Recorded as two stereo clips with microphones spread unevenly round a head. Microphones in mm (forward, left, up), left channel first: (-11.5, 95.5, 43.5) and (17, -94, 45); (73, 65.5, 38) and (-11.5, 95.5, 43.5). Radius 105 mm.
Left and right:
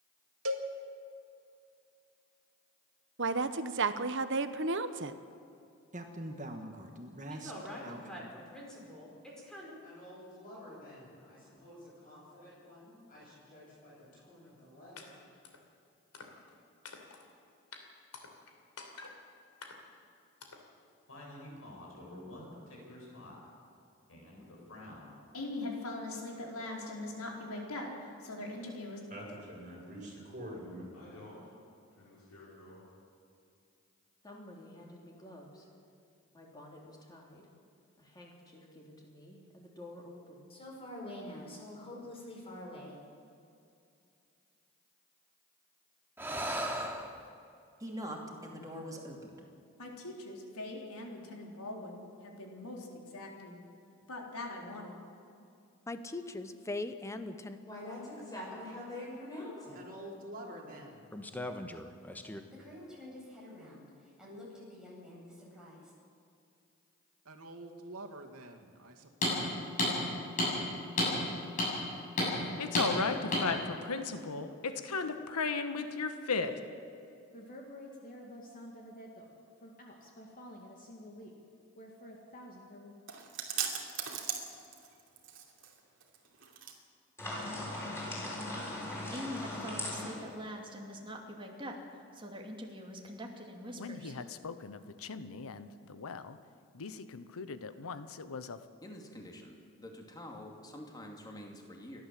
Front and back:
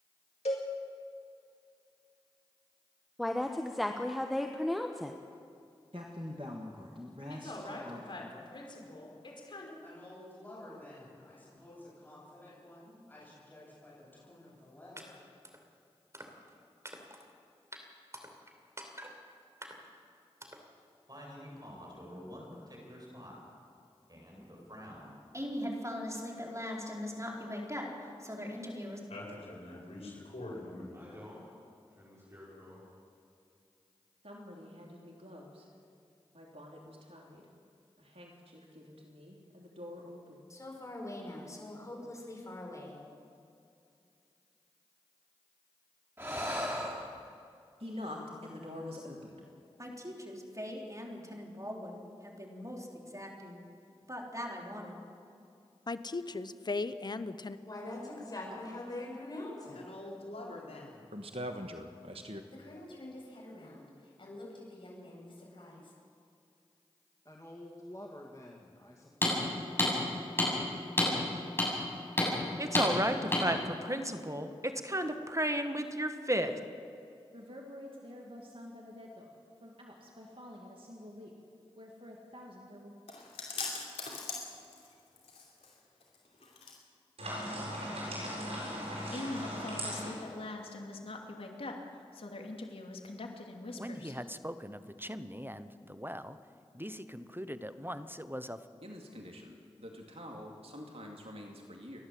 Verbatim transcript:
Why, that's exactly how they pronounce it. Captain Baumgarten Even though rasped Rhino out had a of principle, it's kind of An old lover, then. I suppose a confident one, I should judge by the tone of the letter. Finally, he paused over one particular spot, and with a frown, Amy had fallen asleep at last and must not be waked up, so their interview was. Atherton had reached a chord in the window. I don't, returned the Scarecrow. Somebody handed me gloves. My bonnet was tied, a handkerchief given to me, and the door opened. So far away now, so hopelessly far away. He knocked, and the door was opened. My teachers, Faye and Lieutenant Baldwin, have been most exacting, but that I wanted. My teachers, Faye and Lieutenant. Why, that's exactly how they pronounce it. An old lover, then. From Stavanger, I steered. The colonel turned his head around and looked at the young man with surprise. An old lover, then, I suppose. It's all right to fight for principle. It's kind of praying with your fist. Reverberates there above San Benedetto, from Alps by falling in a single leap, where for a thousand there were. And must not be waked up, so their interview was conducted in whispers. When he had spoken of the chimney and the well, Deasy concluded at once it was of. In this condition, the tutao sometimes remains for years.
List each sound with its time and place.
0.5 s a cowbell: 65° right, 1.9 m
3.2 s a woman speaking: 110° right, 0.9 m
5.9 s a man speaking: 135° right, 1.4 m
7.3 s a woman speaking: 10° left, 5 m
9.8 s a woman speaking: 50° left, 9 m
15.0 s chopping: 105° left, 3 m
21.1 s a man speaking: 120° left, 9 m
25.3 s a woman speaking: 105° left, 4.5 m
29.1 s a man speaking: 30° right, 8 m
30.9 s a man speaking: 100° left, 6.5 m
34.2 s a woman speaking: 170° left, 3.5 m
40.5 s a woman speaking: 35° left, 6 m
46.2 s breathing: 155° right, 1.3 m
47.8 s a woman speaking: 155° right, 3 m
49.8 s a woman speaking: 110° left, 3.5 m
55.9 s a woman speaking: 20° left, 1.0 m
57.7 s a woman speaking: 25° left, 8 m
59.7 s a woman speaking: 35° right, 4.5 m
61.1 s a man speaking: straight behind, 1.2 m
62.5 s a woman speaking: 5° left, 8.5 m
67.2 s a woman speaking: 90° right, 2 m
69.2 s hammering: 45° left, 7.5 m
72.6 s a woman speaking: 110° left, 1.3 m
77.3 s a woman speaking: 145° left, 2.5 m
83.1 s chewing: 55° right, 2.5 m
87.2 s frying: 175° left, 7 m
89.1 s a woman speaking: 15° right, 2.5 m
93.8 s a man speaking: 95° left, 1.1 m
98.8 s a man speaking: 170° left, 2.5 m